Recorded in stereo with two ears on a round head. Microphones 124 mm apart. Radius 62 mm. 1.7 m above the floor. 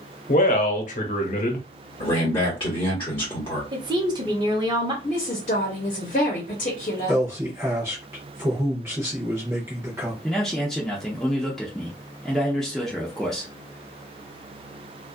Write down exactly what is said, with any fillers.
Well, Trigger admitted. I ran back to the entrance compartment. It seems to be nearly all my... Missus Darling is very particular. Elsie asked for whom Sissy was making the comment. And now she answered nothing, only looked at me. And I understood her, of course.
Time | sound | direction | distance
0.3 | a man speaking | 60° left (ahead or behind) | 0.9 m
2.0 | a man speaking | 30° left (ahead or behind) | 1.4 m
3.7 | a woman speaking | 30° right (ahead or behind) | 0.9 m
5.0 | a woman speaking | 45° left (ahead or behind) | 0.9 m
7.1 | a man speaking | 20° right (ahead or behind) | 0.7 m
10.2 | a man speaking | 5° left (ahead or behind) | 0.6 m